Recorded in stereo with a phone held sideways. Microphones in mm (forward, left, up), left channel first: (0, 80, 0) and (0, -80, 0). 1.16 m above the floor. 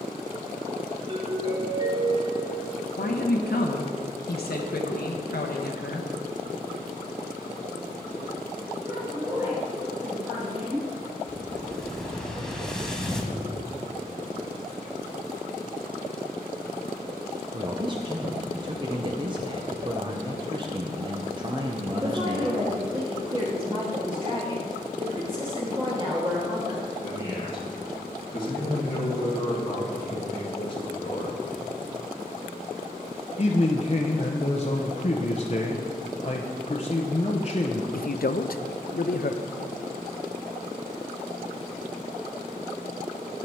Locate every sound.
1.1 s a doorbell: 30° right (ahead or behind), 4 m
3.0 s a woman speaking: 80° left, 1.0 m
8.8 s a woman speaking: 25° right (ahead or behind), 4.5 m
11.3 s an explosion: 5° left (ahead or behind), 1.5 m
17.5 s a man speaking: 30° right (ahead or behind), 0.8 m
22.0 s a woman speaking: 35° right (ahead or behind), 1.6 m
27.0 s a man speaking: 30° left (ahead or behind), 3 m
33.4 s a man speaking: 40° left (ahead or behind), 0.8 m
37.9 s a man speaking: 70° left (ahead or behind), 0.6 m